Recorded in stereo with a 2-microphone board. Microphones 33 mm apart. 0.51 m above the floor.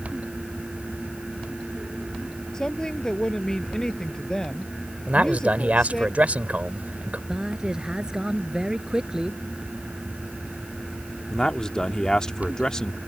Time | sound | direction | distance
2.5 | a woman speaking | 20° left (ahead or behind) | ?
5.1 | a man speaking | 50° right (ahead or behind) | ?
7.3 | a man speaking | 20° right (ahead or behind) | ?
11.3 | a man speaking | 20° left (ahead or behind) | ?